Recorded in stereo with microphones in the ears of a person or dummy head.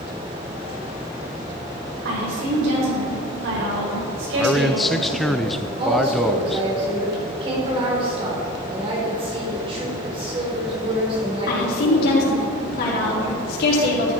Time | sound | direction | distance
2.0 | a woman speaking | 65° right (ahead or behind) | 5.5 m
4.3 | a man speaking | 5° left (ahead or behind) | 0.5 m
5.8 | a woman speaking | 35° right (ahead or behind) | 4.5 m
11.5 | a woman speaking | 55° left (ahead or behind) | 4 m